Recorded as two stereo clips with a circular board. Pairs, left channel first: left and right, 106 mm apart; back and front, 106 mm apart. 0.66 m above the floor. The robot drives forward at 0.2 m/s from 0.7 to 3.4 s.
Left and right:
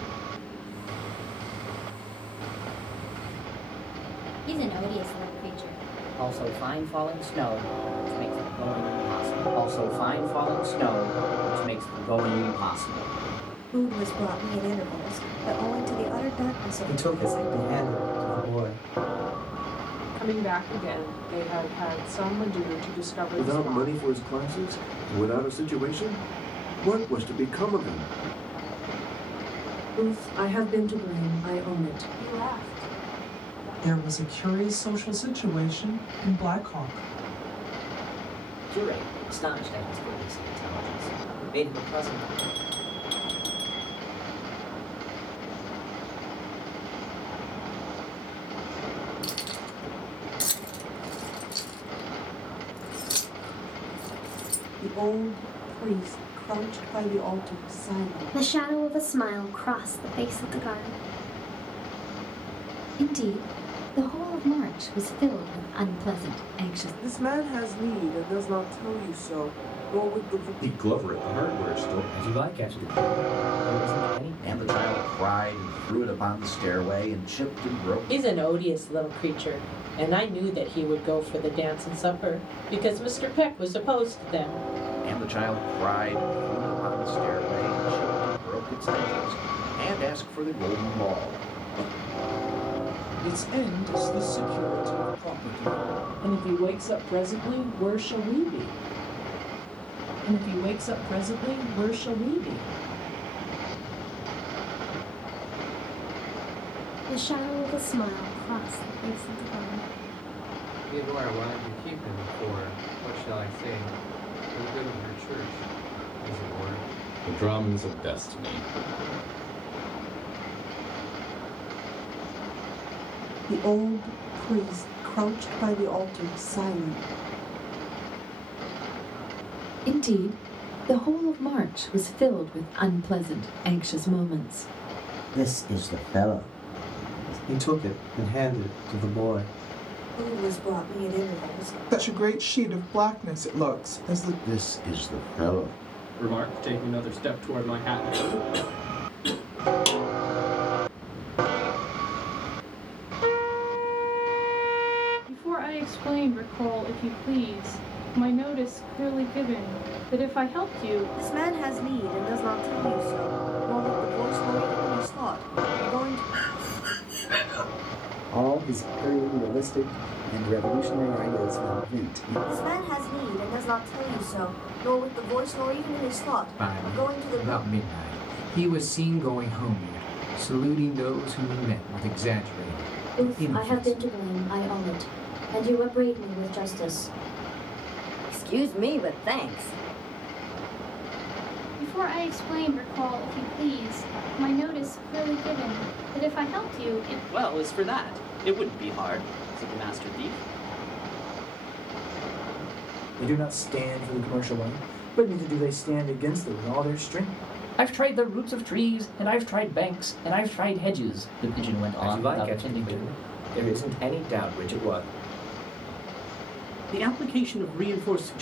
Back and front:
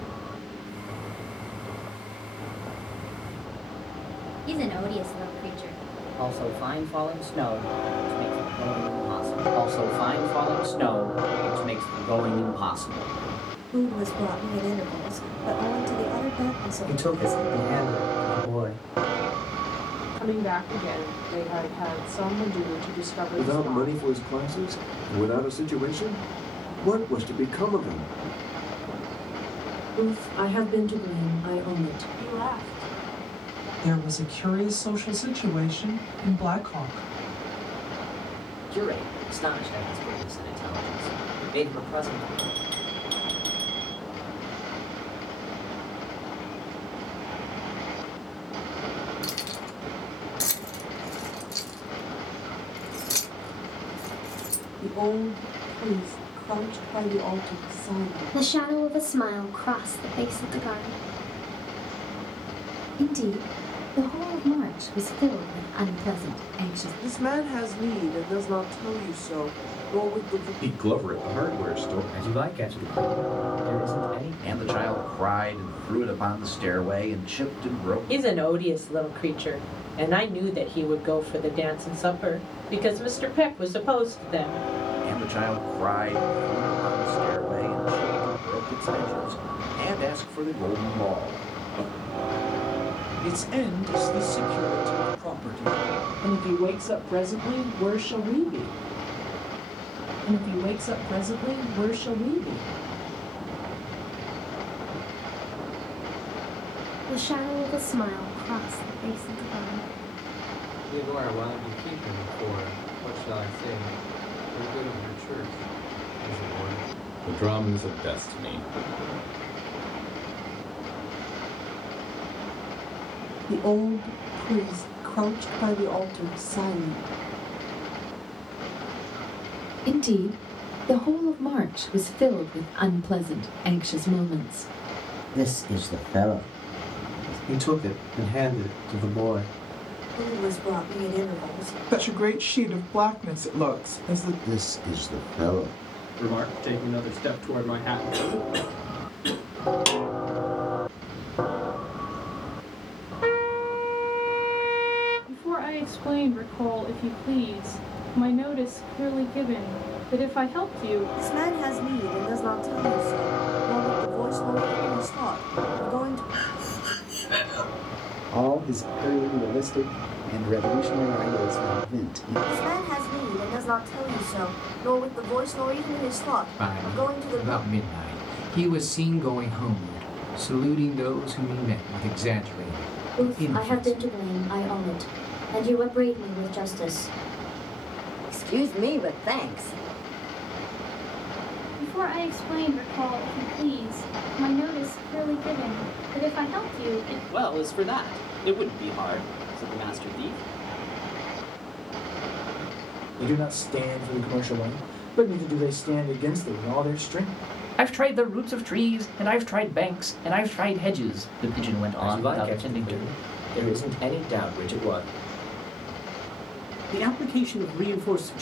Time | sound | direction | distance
4.5 | a woman speaking | 90° left | 1.8 m
6.2 | a man speaking | 30° right | 0.6 m
9.5 | a man speaking | 90° left | 0.9 m
13.7 | a woman speaking | 10° left | 0.5 m
16.9 | a man speaking | 120° left | 1.4 m
20.1 | a woman speaking | 175° left | 1.4 m
23.4 | a man speaking | 150° left | 0.9 m
29.9 | a woman speaking | 150° right | 1.5 m
32.2 | a woman speaking | 115° left | 1.7 m
33.8 | a woman speaking | 140° left | 2.5 m
38.7 | a man speaking | 140° left | 2.0 m
42.4 | a bell | 105° left | 1.9 m
49.2 | keys jangling | 125° left | 0.6 m
54.8 | a woman speaking | straight behind | 1.3 m
58.3 | a woman speaking | 165° left | 0.9 m
63.0 | a woman speaking | 15° right | 0.8 m
67.0 | a woman speaking | 100° right | 0.5 m
70.6 | a man speaking | 75° left | 1.3 m
72.1 | a man speaking | 100° left | 2 m
74.4 | a man speaking | 75° left | 0.7 m
78.1 | a woman speaking | 105° left | 1.4 m
85.0 | a man speaking | 30° left | 0.5 m
91.8 | a snare drum | 100° left | 1.9 m
93.2 | a man speaking | 85° left | 0.8 m
96.2 | a woman speaking | 90° left | 1.5 m
100.2 | a woman speaking | 15° right | 1.0 m
107.1 | a woman speaking | 70° left | 0.8 m
110.9 | a man speaking | 145° left | 1.8 m
117.3 | a man speaking | 40° right | 0.6 m
123.5 | a woman speaking | 140° right | 0.9 m
129.9 | a woman speaking | 140° left | 1.0 m
135.3 | a man speaking | 55° left | 0.6 m
137.5 | a man speaking | 80° left | 1.1 m
140.2 | a woman speaking | 115° left | 1.9 m
141.9 | a woman speaking | 60° right | 0.7 m
144.4 | a man speaking | 20° left | 0.6 m
146.2 | a man speaking | 140° right | 1.4 m
148.1 | a cough | 125° left | 1.9 m
149.9 | a snare drum | 100° left | 0.6 m
153.2 | a trumpet | 100° left | 0.8 m
155.3 | a woman speaking | 155° right | 0.6 m
161.2 | a woman speaking | 160° right | 0.6 m
166.3 | breathing | 165° left | 0.8 m
168.3 | a man speaking | 70° right | 0.6 m
172.5 | a woman speaking | 140° left | 2.5 m
176.6 | a man speaking | 80° right | 1.0 m
183.2 | a woman speaking | 140° left | 2 m
188.2 | a woman speaking | 35° right | 0.6 m
191.8 | a woman speaking | 10° right | 0.9 m
197.3 | a man speaking | 170° left | 0.7 m
203.2 | a man speaking | 150° left | 1.5 m
207.8 | a man speaking | 85° left | 0.7 m
212.0 | a man speaking | 155° right | 0.8 m
216.9 | a man speaking | 165° left | 0.7 m